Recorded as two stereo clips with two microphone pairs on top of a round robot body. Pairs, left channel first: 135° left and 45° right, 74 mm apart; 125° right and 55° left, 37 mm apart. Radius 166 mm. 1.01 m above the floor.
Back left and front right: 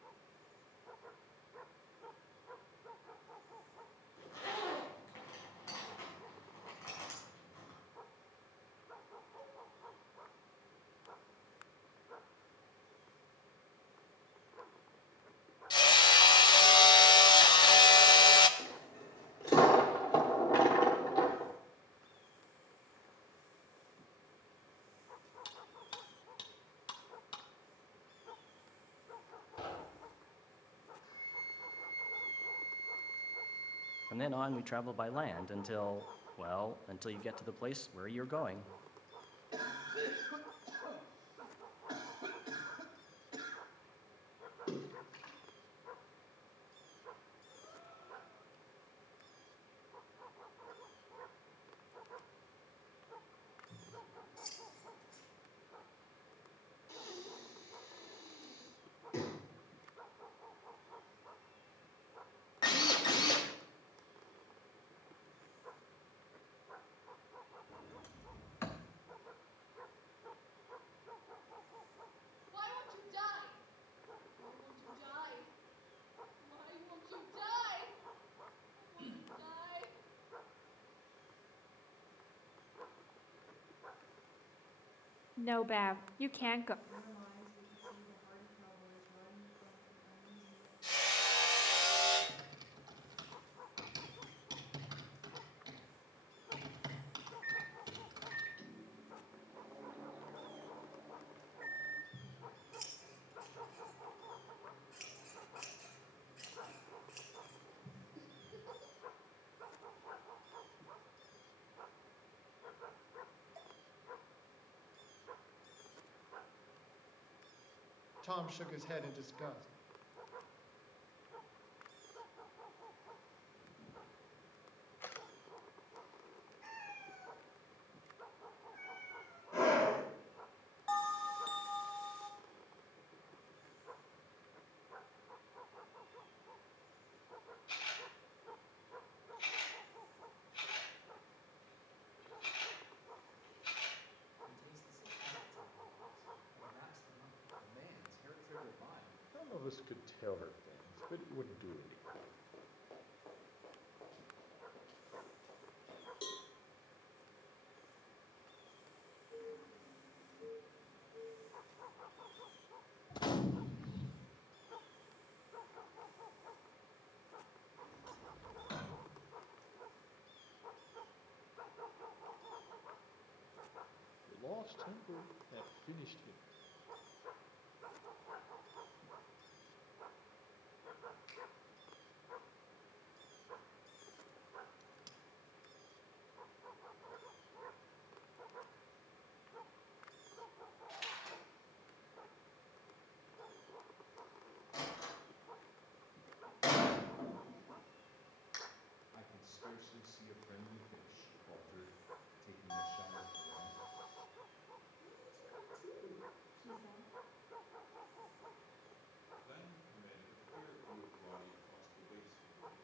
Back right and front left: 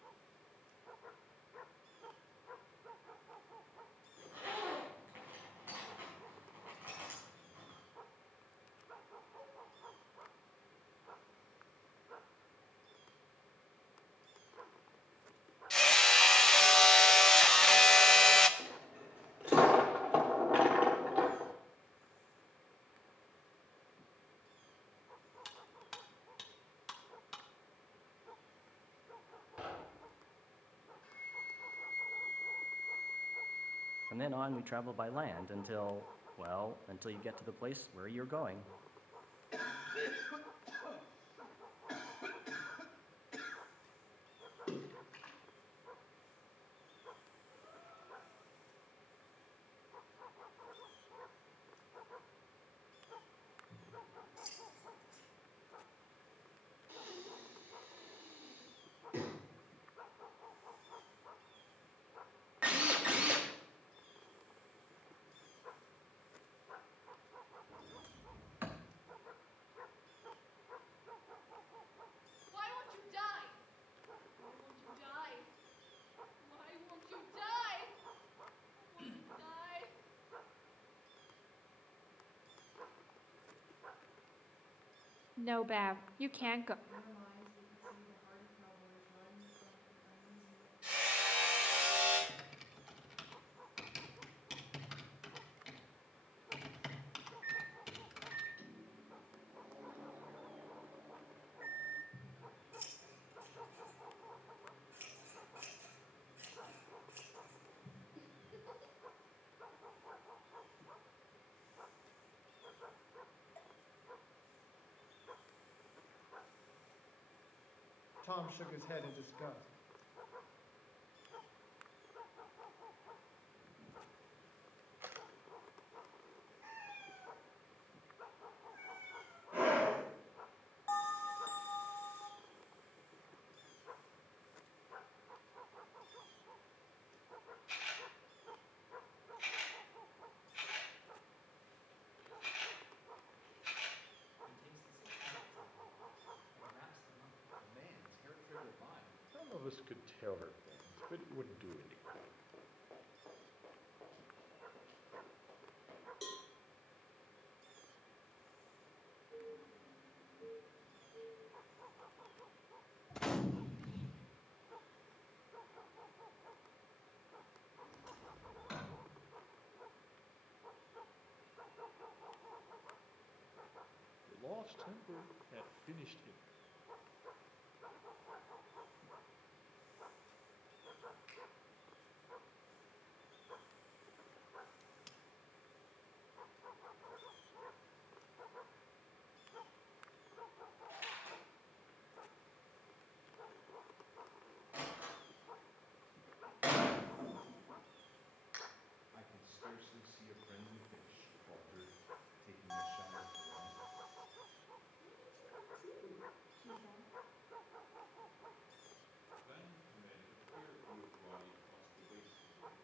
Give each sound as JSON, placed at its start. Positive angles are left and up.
{"t": 4.2, "sound": "a zipper", "azimuth_deg": 85, "distance_m": 5.0}
{"t": 9.4, "sound": "a cowbell", "azimuth_deg": 50, "distance_m": 5.5}
{"t": 15.7, "sound": "hammering", "azimuth_deg": 155, "distance_m": 0.6}
{"t": 18.6, "sound": "a dropped coin", "azimuth_deg": 100, "distance_m": 0.6}
{"t": 25.4, "sound": "cutlery clinking", "azimuth_deg": 145, "distance_m": 0.6}
{"t": 29.6, "sound": "knocking", "azimuth_deg": 115, "distance_m": 2.0}
{"t": 31.0, "sound": "a flute", "azimuth_deg": 170, "distance_m": 0.6}
{"t": 34.1, "sound": "a man speaking", "azimuth_deg": 60, "distance_m": 0.6}
{"t": 39.5, "sound": "a cough", "azimuth_deg": -40, "distance_m": 1.2}
{"t": 44.7, "sound": "a splash", "azimuth_deg": 165, "distance_m": 2.5}
{"t": 47.5, "sound": "a gasp", "azimuth_deg": 85, "distance_m": 4.5}
{"t": 53.7, "sound": "scissors", "azimuth_deg": 120, "distance_m": 7.0}
{"t": 56.9, "sound": "breathing", "azimuth_deg": 85, "distance_m": 1.8}
{"t": 62.6, "sound": "a drill", "azimuth_deg": 110, "distance_m": 1.7}
{"t": 67.7, "sound": "a sliding door", "azimuth_deg": 80, "distance_m": 0.5}
{"t": 72.5, "sound": "a shout", "azimuth_deg": -15, "distance_m": 2.5}
{"t": 79.0, "sound": "throat clearing", "azimuth_deg": -40, "distance_m": 3.0}
{"t": 85.4, "sound": "a woman speaking", "azimuth_deg": 80, "distance_m": 0.6}
{"t": 86.8, "sound": "a woman speaking", "azimuth_deg": 105, "distance_m": 6.0}
{"t": 90.8, "sound": "hammering", "azimuth_deg": 110, "distance_m": 6.0}
{"t": 92.3, "sound": "typing on a keyboard", "azimuth_deg": -25, "distance_m": 1.6}
{"t": 97.4, "sound": "a microwave", "azimuth_deg": 20, "distance_m": 0.9}
{"t": 102.1, "sound": "scissors", "azimuth_deg": 40, "distance_m": 4.0}
{"t": 108.2, "sound": "a giggle", "azimuth_deg": 5, "distance_m": 3.0}
{"t": 113.5, "sound": "dripping", "azimuth_deg": -95, "distance_m": 0.7}
{"t": 118.2, "sound": "a man speaking", "azimuth_deg": -135, "distance_m": 1.2}
{"t": 123.6, "sound": "a camera shutter", "azimuth_deg": 75, "distance_m": 0.6}
{"t": 126.6, "sound": "a cat meowing", "azimuth_deg": 55, "distance_m": 2.0}
{"t": 129.5, "sound": "a scream", "azimuth_deg": 90, "distance_m": 5.5}
{"t": 130.9, "sound": "a bell", "azimuth_deg": -145, "distance_m": 0.7}
{"t": 137.7, "sound": "a camera shutter", "azimuth_deg": 130, "distance_m": 3.5}
{"t": 144.5, "sound": "a man speaking", "azimuth_deg": 0, "distance_m": 3.5}
{"t": 147.6, "sound": "a man speaking", "azimuth_deg": 10, "distance_m": 2.5}
{"t": 149.3, "sound": "a man speaking", "azimuth_deg": 110, "distance_m": 1.0}
{"t": 152.2, "sound": "running footsteps", "azimuth_deg": 130, "distance_m": 2.5}
{"t": 156.2, "sound": "a cowbell", "azimuth_deg": 145, "distance_m": 1.9}
{"t": 159.3, "sound": "a bird", "azimuth_deg": 100, "distance_m": 7.0}
{"t": 163.1, "sound": "a gunshot", "azimuth_deg": 155, "distance_m": 0.5}
{"t": 167.8, "sound": "a sliding door", "azimuth_deg": 130, "distance_m": 6.0}
{"t": 174.3, "sound": "a man speaking", "azimuth_deg": 120, "distance_m": 0.8}
{"t": 181.3, "sound": "a finger snap", "azimuth_deg": 105, "distance_m": 3.0}
{"t": 184.8, "sound": "a crack", "azimuth_deg": -45, "distance_m": 1.3}
{"t": 190.9, "sound": "a splash", "azimuth_deg": 45, "distance_m": 3.5}
{"t": 194.7, "sound": "a door slam", "azimuth_deg": 95, "distance_m": 3.5}
{"t": 199.1, "sound": "a man speaking", "azimuth_deg": 95, "distance_m": 1.9}
{"t": 202.7, "sound": "a bell", "azimuth_deg": 135, "distance_m": 0.6}
{"t": 205.0, "sound": "a woman speaking", "azimuth_deg": 180, "distance_m": 3.5}
{"t": 209.4, "sound": "a man speaking", "azimuth_deg": 85, "distance_m": 4.0}